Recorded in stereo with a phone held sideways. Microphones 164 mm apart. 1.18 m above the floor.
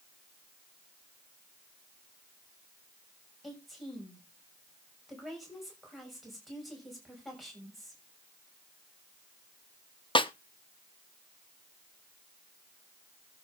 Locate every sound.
3.4 s a woman speaking: centre (ahead or behind), 7 m
10.2 s a snare drum: 30° left (ahead or behind), 0.7 m